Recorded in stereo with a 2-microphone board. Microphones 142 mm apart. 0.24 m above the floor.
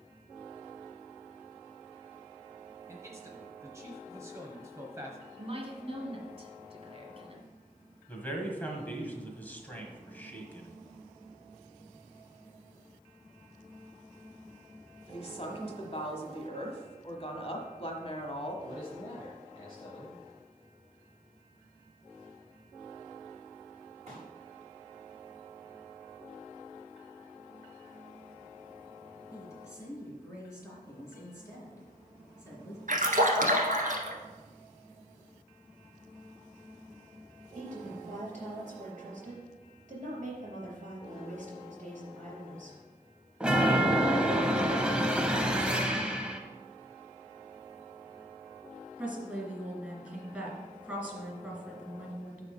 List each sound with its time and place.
2.9 s a man speaking: 20° right (ahead or behind), 1.0 m
5.3 s a woman speaking: 40° right (ahead or behind), 1.7 m
8.1 s a man speaking: 10° left (ahead or behind), 1.5 m
15.1 s a woman speaking: 40° left (ahead or behind), 1.3 m
18.6 s a man speaking: 35° left (ahead or behind), 2 m
24.1 s a pop: 50° right (ahead or behind), 4 m
29.3 s a woman speaking: 20° left (ahead or behind), 3 m
32.9 s a splash: 70° right (ahead or behind), 1.4 m
37.5 s a woman speaking: 55° right (ahead or behind), 4 m
43.4 s a chime: 5° right (ahead or behind), 0.8 m
49.0 s a woman speaking: 10° right (ahead or behind), 2.5 m